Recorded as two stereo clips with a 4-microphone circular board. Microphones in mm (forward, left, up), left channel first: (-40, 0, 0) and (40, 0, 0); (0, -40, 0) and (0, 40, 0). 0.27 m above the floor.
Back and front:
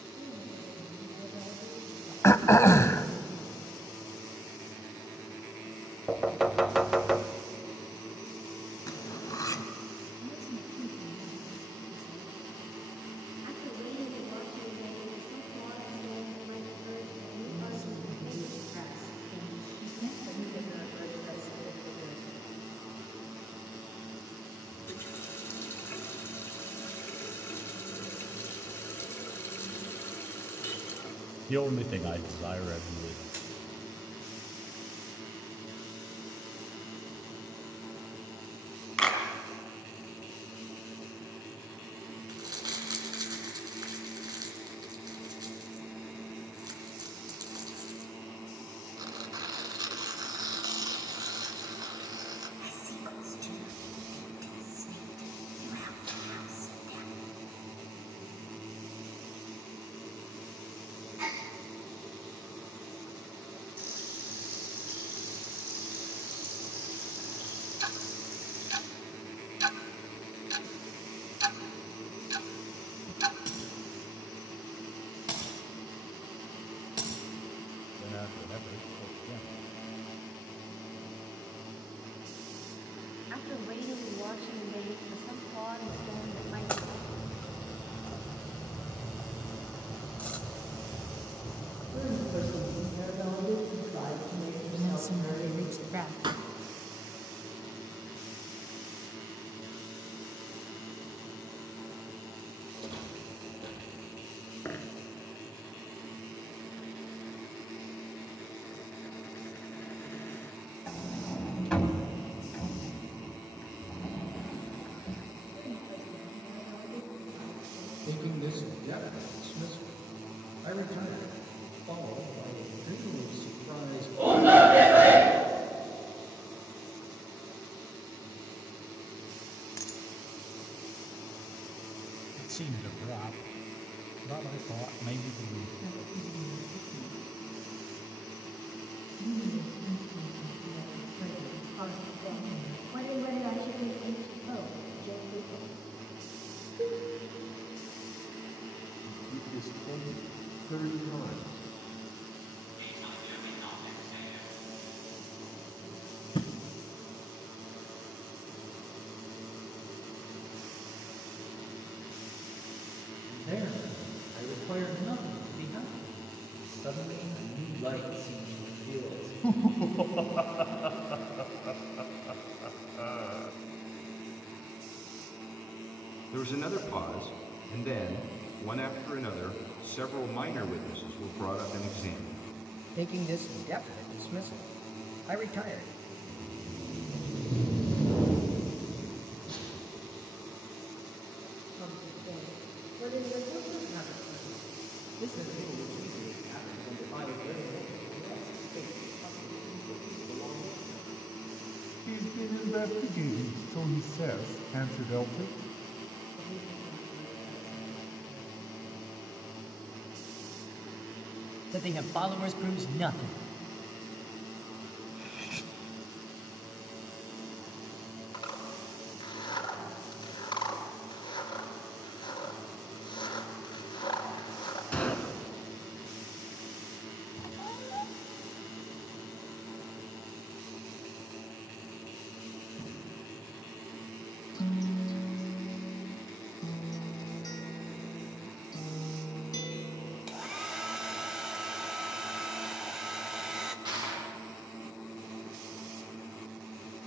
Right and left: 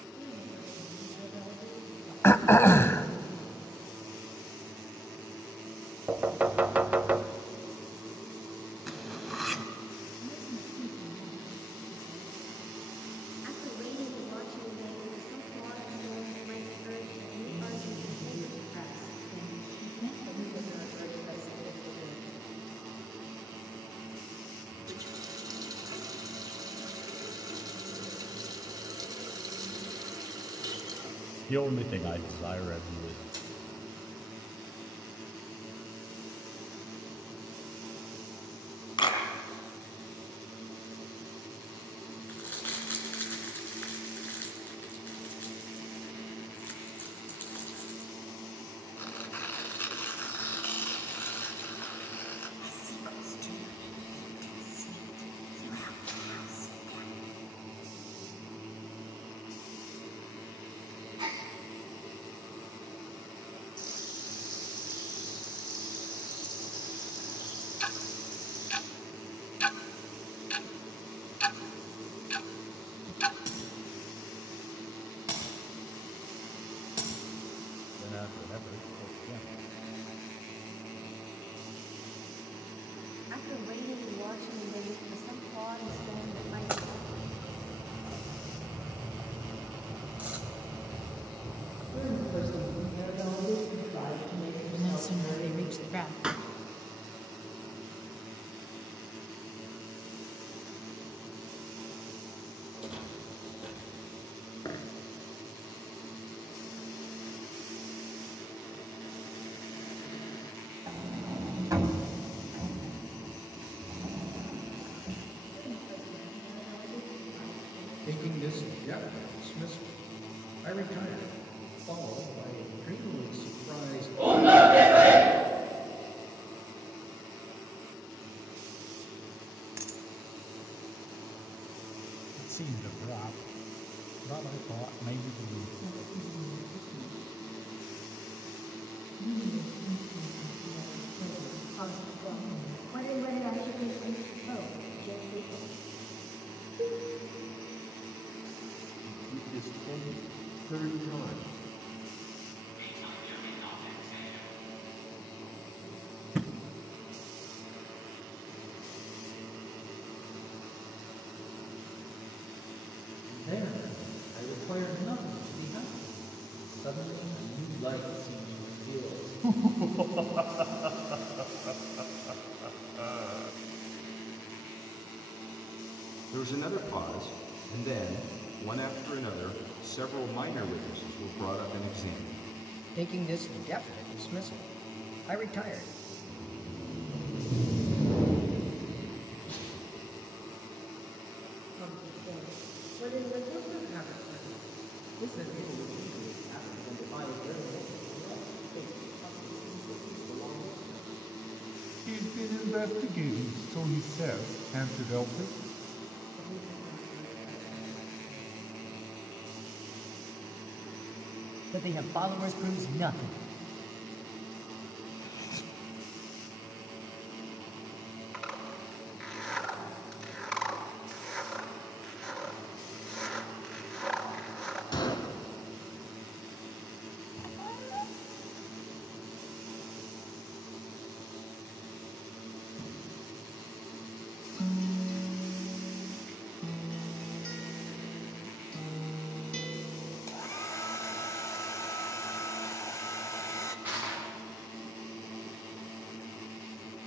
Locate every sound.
0.1 s a woman speaking: straight ahead, 5 m
2.2 s throat clearing: 140° right, 0.7 m
6.1 s knocking: 85° left, 0.6 m
8.9 s cutlery clinking: straight behind, 1.0 m
10.2 s a woman speaking: 35° right, 3 m
13.4 s a woman speaking: 5° right, 4.5 m
17.5 s a woman speaking: 35° right, 3 m
20.3 s a woman speaking: 50° left, 4.5 m
24.7 s a running tap: 125° left, 1.8 m
31.5 s a man speaking: 65° right, 0.9 m
33.3 s crushing: 55° left, 3.5 m
39.0 s a clap: 100° right, 3 m
42.3 s crumpling: 25° right, 3 m
49.0 s tearing paper: 30° right, 1.6 m
52.6 s whispering: 40° right, 4 m
56.0 s crushing: 15° right, 6 m
61.2 s a gasp: 55° left, 4 m
63.8 s frying: 60° right, 9 m
67.8 s ticking: 20° right, 0.6 m
73.5 s breaking glass: 35° left, 6.5 m
78.0 s a man speaking: 160° right, 1.3 m
83.3 s a woman speaking: 65° left, 2.0 m
85.9 s a splash: 135° left, 1.7 m
91.9 s a woman speaking: 20° right, 8 m
94.7 s a woman speaking: 15° right, 1.3 m
96.2 s a pop: 10° left, 1.0 m
102.7 s a rattle: 15° left, 4 m
104.7 s a dropped coin: 115° right, 1.3 m
110.9 s a sliding door: 105° left, 2 m
115.5 s a woman speaking: 35° right, 4 m
118.0 s a man speaking: 15° right, 4.5 m
124.2 s a shout: 45° left, 1.7 m
129.8 s a dropped coin: 140° left, 0.6 m
132.4 s a man speaking: 100° right, 1.1 m
135.8 s a woman speaking: 80° right, 4 m
141.8 s a woman speaking: 35° right, 3 m
146.8 s a cowbell: 50° left, 5.5 m
149.0 s a man speaking: 140° right, 1.7 m
152.8 s whispering: 35° right, 7 m
156.3 s a thud: 175° left, 1.6 m
163.3 s a man speaking: 55° right, 5 m
169.4 s laughter: 125° left, 1.0 m
176.3 s a man speaking: 115° right, 2 m
182.9 s a man speaking: 25° right, 1.2 m
186.3 s tape being pulled: 20° right, 9.5 m
191.8 s a woman speaking: 30° left, 5.5 m
193.5 s a woman speaking: 15° right, 5 m
195.2 s a man speaking: 55° right, 6 m
202.1 s a man speaking: 175° left, 1.5 m
206.4 s a woman speaking: 40° left, 4.5 m
211.7 s a man speaking: 80° left, 1.1 m
215.1 s cutlery clinking: 85° right, 1.1 m
218.3 s a zipper: 175° right, 1.9 m
224.9 s a gunshot: 105° right, 1.1 m
227.4 s a squeak: 140° right, 0.7 m
232.8 s a thud: 30° left, 9.5 m
234.5 s a guitar: 165° right, 2.5 m
240.3 s a hair dryer: 80° right, 1.2 m
243.8 s crushing: 25° left, 8 m